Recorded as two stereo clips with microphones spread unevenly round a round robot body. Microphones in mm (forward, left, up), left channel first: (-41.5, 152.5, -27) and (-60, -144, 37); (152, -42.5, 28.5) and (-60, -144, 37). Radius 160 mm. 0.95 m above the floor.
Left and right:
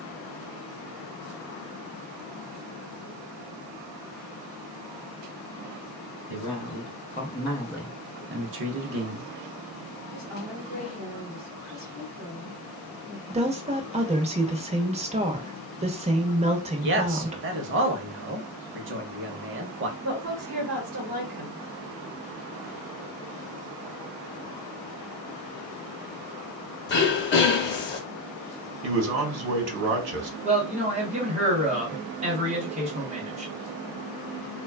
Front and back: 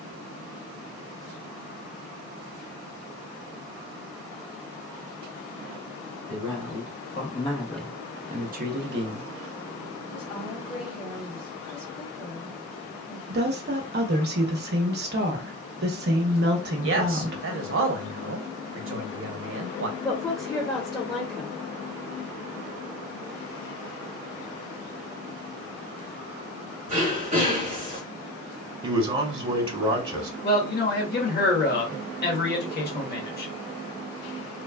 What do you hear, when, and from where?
6.3 s a man speaking: 55° left, 1.2 m; by 9.3 s 130° right, 1.1 m
10.1 s a woman speaking: 35° left, 1.6 m
13.3 s a woman speaking: 165° right, 0.8 m
16.8 s a man speaking: 145° right, 0.8 m
20.0 s a woman speaking: 45° right, 1.1 m
26.9 s throat clearing: 140° left, 1.0 m
28.8 s a man speaking: 95° right, 1.1 m
30.4 s a man speaking: 20° right, 1.4 m